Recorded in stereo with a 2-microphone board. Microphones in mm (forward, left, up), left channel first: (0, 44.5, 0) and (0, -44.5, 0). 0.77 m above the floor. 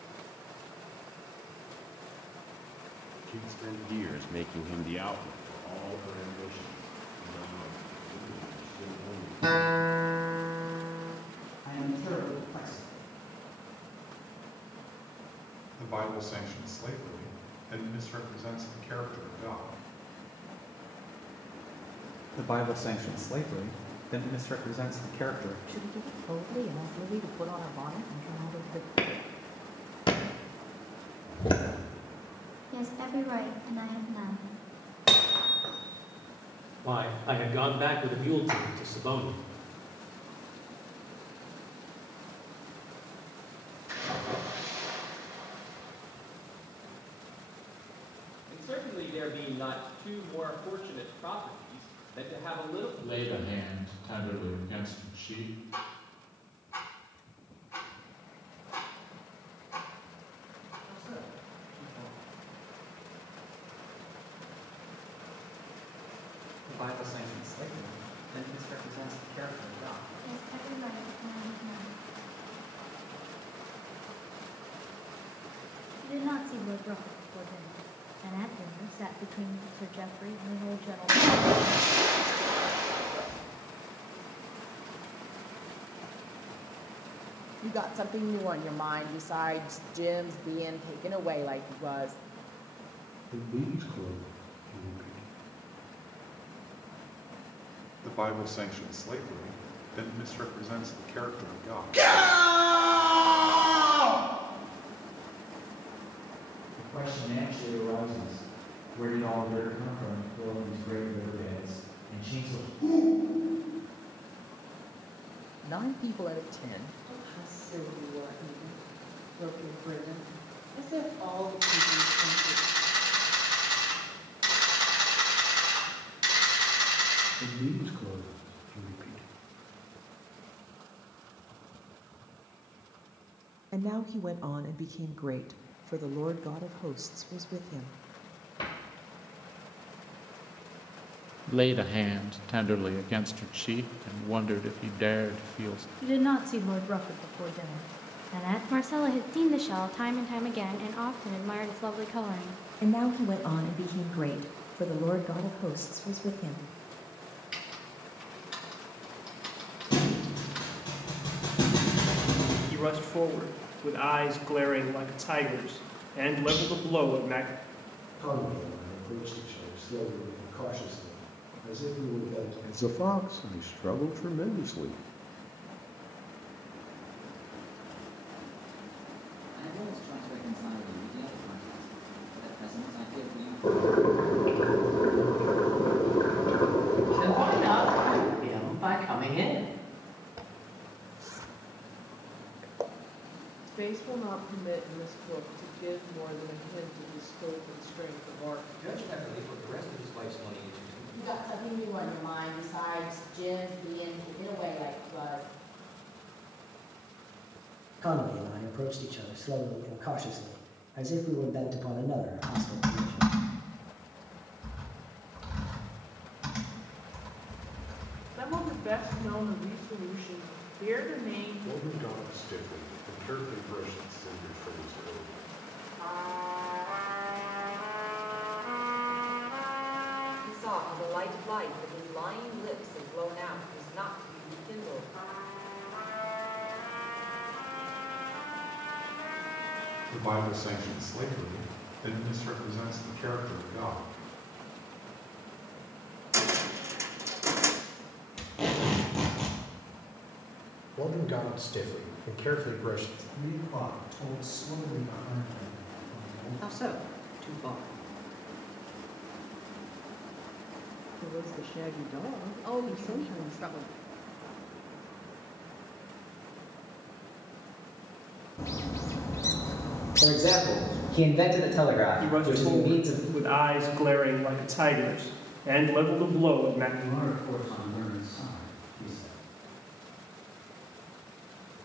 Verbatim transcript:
She'd spent years making him the outlet for all her ambitions. I am terribly perplexed. The Bible sanctions slavery and misrepresents the character of God. The Bible sanctions slavery, then it misrepresents the character. Should we take it totally and awfully to put on our bonnet and come out of the... He has every right, and I have none. Why, I had gone back with a mule team to Siboney. And certainly there be not two more fortunate properties than to have a little... Laid a hand tenderly against her cheek. What's that? The Bible sanctions slavery, and it misrepresents the character of God. He has every right, and I have none. She did not see Lord Rufford before dinner, and at dinner sat between Sir Geoffrey and an old gentleman. You got something new on your mind besides Jim's being taken away like he was. The Bees Club, he repeated. The Bible sanctions slavery, then it misrepresents the character of God. The question actually arises, where did all the dirt come from to fill up these great riverbeds and chains of nine people out of ten? Oh, how silly you are, Haven, broke in Brendan, as if all the people think the Bees Club, he repeated. And now he went on and became great, for the Lord God of hosts was with him. Laid a hand tenderly against her cheek and wondered if he dared feel... She did not see Lord Rufford before dinner. Annette? Marcella had seen the shell time and time again and often admired its lovely coloring. And now he went on and became great, for the Lord God of hosts was with him. He rushed forward, with eyes glaring like a tiger's, and leveled a blow at Mac... Conway and I approached each other slowly and cautiously, as if we were bent... As a fox, I struggled tremendously. I have always tried to reconcile you with the other parties, but at present I fear for you... Can find out him by coming in. Space will not permit in this book to give more than a hint of the scope and strength of Art. Judge Beverly put the rest of his wife's money into him. You got something new on your mind besides Jim's being taken away like he was. Conway and I approached each other slowly and cautiously, as if we were bent upon another hostile collision. Some of the best known of these solutions bear the name... Walter got up stiffly and carefully brushed the cinders from his coat. He saw how the light of life that his lying lips had blown out was not to be rekindled. The Bible sanctions slavery, then it misrepresents the character of God. Walden got up stiffly and carefully brushed... Three o'clock tolled slowly behind them on the old... How so? Too far. There was the shaggy dog. Oh, you sometimes trouble. For example, he invented a telegraph, he rushed which is a means of... with eyes glaring like a tiger's, and leveled a blow at Mac... You are, of course, on Vernon's side, he said.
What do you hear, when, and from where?
3.3 s a man speaking: 30° right (ahead or behind), 1.8 m; by 9.3 s 30° left (ahead or behind), 6 m
9.4 s a guitar: 85° right, 4 m
11.6 s a man speaking: 80° left, 4.5 m
15.8 s a man speaking: 5° left (ahead or behind), 4 m
22.4 s a man speaking: 35° left (ahead or behind), 0.8 m
25.7 s a woman speaking: 25° right (ahead or behind), 0.7 m
29.0 s a clap: 70° left (ahead or behind), 1.1 m
32.7 s a woman speaking: 50° right (ahead or behind), 1.2 m
35.1 s hammering: 5° left (ahead or behind), 1.7 m
36.8 s a man speaking: 45° right (ahead or behind), 1.8 m
38.5 s a clap: 45° right (ahead or behind), 4.5 m
43.9 s a splash: 35° right (ahead or behind), 3 m
48.5 s a man speaking: 25° left (ahead or behind), 1.9 m
53.0 s a man speaking: 70° left (ahead or behind), 4.5 m
55.7 s ticking: 30° left (ahead or behind), 2.5 m
60.9 s a man speaking: 5° right (ahead or behind), 4.5 m
66.7 s a man speaking: 60° right (ahead or behind), 5.5 m
70.2 s a woman speaking: 75° right (ahead or behind), 6 m
76.0 s a woman speaking: 20° right (ahead or behind), 0.9 m
81.1 s a splash: 45° right (ahead or behind), 2.0 m
87.6 s a woman speaking: 40° right (ahead or behind), 0.7 m
93.3 s a man speaking: 40° right (ahead or behind), 3 m
98.0 s a man speaking: 10° left (ahead or behind), 1.4 m
101.9 s a scream: 30° right (ahead or behind), 3.5 m
106.8 s a man speaking: 25° left (ahead or behind), 6 m
112.8 s a shout: 65° left (ahead or behind), 2.0 m
115.6 s a man speaking: 40° left (ahead or behind), 0.6 m
117.1 s a woman speaking: 80° right, 3.5 m
121.6 s a camera shutter: 75° right (ahead or behind), 3.5 m
127.4 s a man speaking: 25° right (ahead or behind), 1.3 m
133.7 s a woman speaking: 45° right (ahead or behind), 0.6 m
138.6 s a cupboard door: 80° left, 2 m
141.5 s a man speaking: 10° right (ahead or behind), 0.5 m
146.0 s a woman speaking: 10° left (ahead or behind), 0.7 m
148.7 s a woman speaking: 5° right (ahead or behind), 0.6 m
152.8 s a woman speaking: 25° left (ahead or behind), 1.0 m
157.5 s typing on a keyboard: 15° right (ahead or behind), 2.5 m
159.9 s a thud: 65° left (ahead or behind), 3.5 m
162.7 s a man speaking: centre (ahead or behind), 1.3 m
166.5 s a clunk: 15° left (ahead or behind), 4.5 m
168.2 s a man speaking: 25° left (ahead or behind), 6.5 m
172.6 s a man speaking: 35° left (ahead or behind), 0.7 m
179.5 s a man speaking: 55° right (ahead or behind), 2 m
183.6 s boiling: 80° left, 1.9 m
187.2 s a woman speaking: 20° right (ahead or behind), 5 m
190.4 s a zipper: 40° right (ahead or behind), 0.5 m
193.7 s a woman speaking: 40° left (ahead or behind), 1.1 m
198.8 s a man speaking: 5° right (ahead or behind), 4.5 m
201.1 s a woman speaking: 85° left, 5.5 m
208.0 s a man speaking: 45° right (ahead or behind), 3 m
212.4 s typing on a keyboard: 15° right (ahead or behind), 3 m
218.4 s a woman speaking: 25° right (ahead or behind), 2.0 m
221.7 s a man speaking: 30° left (ahead or behind), 2.0 m
226.0 s a trumpet: 50° right (ahead or behind), 3.5 m
230.4 s a woman speaking: 10° left (ahead or behind), 2.5 m
235.1 s a trumpet: 65° left (ahead or behind), 6.5 m
240.1 s a man speaking: 70° right (ahead or behind), 5 m
246.3 s a cupboard door: 30° right (ahead or behind), 0.5 m
248.4 s tape being pulled: 10° left (ahead or behind), 3 m
251.0 s a man speaking: 75° left (ahead or behind), 2 m
253.3 s a man speaking: 80° left, 4 m
256.6 s a man speaking: 5° left (ahead or behind), 1.7 m
261.2 s a woman speaking: 10° left (ahead or behind), 0.8 m
262.6 s a woman speaking: 5° right (ahead or behind), 0.7 m
268.6 s a bird: 35° left (ahead or behind), 0.7 m
270.2 s a man speaking: 65° left (ahead or behind), 3 m
272.2 s a man speaking: 40° right (ahead or behind), 1.4 m
277.0 s a man speaking: 75° left (ahead or behind), 4.5 m